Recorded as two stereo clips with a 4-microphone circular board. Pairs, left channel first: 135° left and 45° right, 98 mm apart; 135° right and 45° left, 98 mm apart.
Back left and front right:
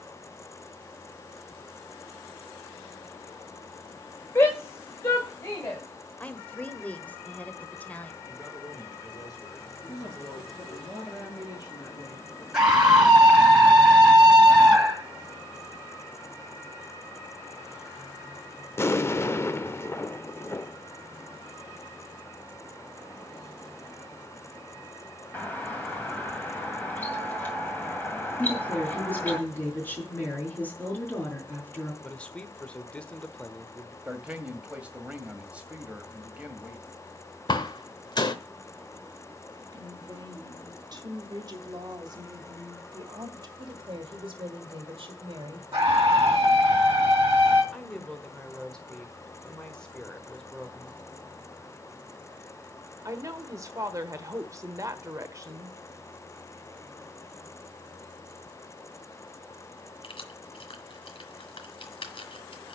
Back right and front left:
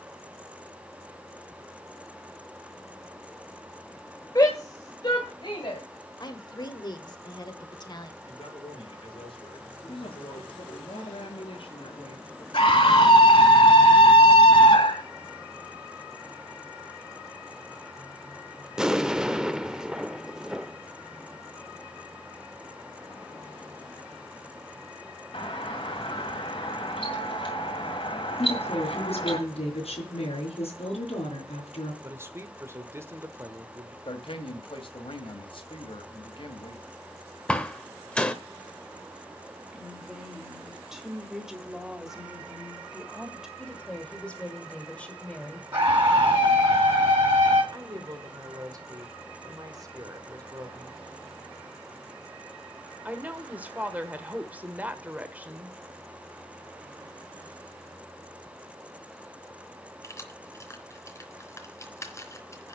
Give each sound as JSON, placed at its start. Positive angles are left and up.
{"t": 4.3, "sound": "a shout", "azimuth_deg": -170, "distance_m": 1.8}
{"t": 6.2, "sound": "a woman speaking", "azimuth_deg": -155, "distance_m": 1.1}
{"t": 8.2, "sound": "a man speaking", "azimuth_deg": -170, "distance_m": 5.5}
{"t": 9.9, "sound": "a woman speaking", "azimuth_deg": -170, "distance_m": 5.0}
{"t": 12.5, "sound": "a scream", "azimuth_deg": -125, "distance_m": 1.9}
{"t": 18.8, "sound": "an explosion", "azimuth_deg": 120, "distance_m": 0.5}
{"t": 25.3, "sound": "a doorbell", "azimuth_deg": -155, "distance_m": 2.5}
{"t": 28.4, "sound": "a woman speaking", "azimuth_deg": -150, "distance_m": 4.5}
{"t": 32.0, "sound": "a man speaking", "azimuth_deg": 70, "distance_m": 1.0}
{"t": 34.0, "sound": "a man speaking", "azimuth_deg": -120, "distance_m": 1.9}
{"t": 37.5, "sound": "a door slam", "azimuth_deg": 150, "distance_m": 1.1}
{"t": 39.7, "sound": "a woman speaking", "azimuth_deg": -35, "distance_m": 1.7}
{"t": 43.6, "sound": "a woman speaking", "azimuth_deg": -55, "distance_m": 1.8}
{"t": 45.7, "sound": "a scream", "azimuth_deg": 10, "distance_m": 2.5}
{"t": 47.7, "sound": "a woman speaking", "azimuth_deg": 60, "distance_m": 1.6}
{"t": 53.0, "sound": "a woman speaking", "azimuth_deg": -20, "distance_m": 1.1}
{"t": 60.0, "sound": "keys jangling", "azimuth_deg": 165, "distance_m": 1.7}